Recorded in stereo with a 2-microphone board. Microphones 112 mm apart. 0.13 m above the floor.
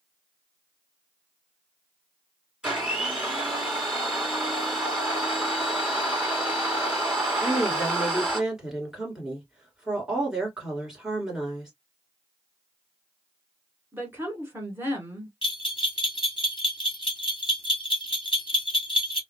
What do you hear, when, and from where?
2.6 s a blender: 10° right (ahead or behind), 1.7 m
7.4 s a woman speaking: 5° right (ahead or behind), 1.7 m
13.9 s a woman speaking: 20° right (ahead or behind), 1.3 m
15.4 s a bell: 45° left (ahead or behind), 1.0 m